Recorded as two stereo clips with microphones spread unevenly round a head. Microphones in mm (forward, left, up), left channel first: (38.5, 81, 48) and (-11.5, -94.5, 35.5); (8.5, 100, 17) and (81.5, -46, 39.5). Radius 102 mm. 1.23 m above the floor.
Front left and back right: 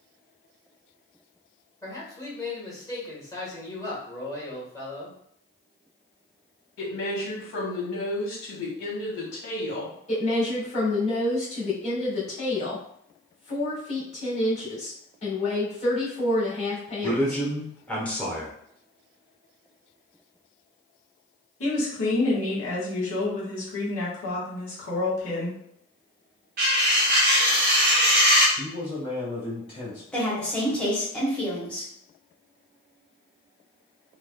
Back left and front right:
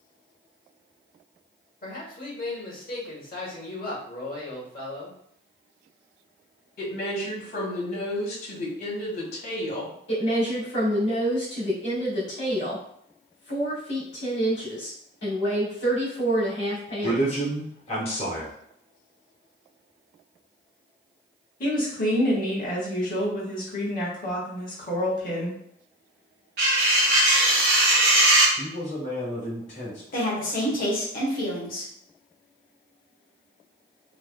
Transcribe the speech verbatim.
Perhaps we've made a mistake in sizing you up, Roy, old fellow. It measured from the nose to the end of the tail. It measured from the nose to the end of the tail, four feet ten inches, and weighed thirty-four and a half pounds. Religion and sire. He was clean and neat as usual, with his green neckcloth and his coral pin. He was a man of intense. They had the same tastes and feelings.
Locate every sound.
1.8 s a man speaking: 145° left, 1.3 m
6.8 s a woman speaking: 105° left, 1.9 m
10.1 s a woman speaking: 130° left, 1.7 m
17.0 s a man speaking: 160° left, 0.9 m
21.6 s a woman speaking: 85° left, 1.5 m
26.6 s cutlery clinking: 75° right, 0.8 m
28.6 s a man speaking: 135° left, 1.7 m
30.1 s a woman speaking: 160° left, 1.0 m